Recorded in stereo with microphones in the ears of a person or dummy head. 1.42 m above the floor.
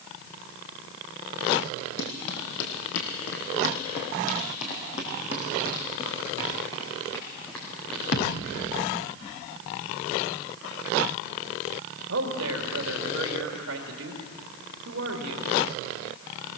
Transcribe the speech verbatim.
Oh there, Brother Courier, cried the Duke. Who are you?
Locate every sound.
2.0 s running footsteps: 70° left (ahead or behind), 4 m; by 8.0 s 10° left (ahead or behind), 6 m
8.1 s a thud: 55° left (ahead or behind), 1.9 m
12.1 s a man speaking: 85° right, 2.5 m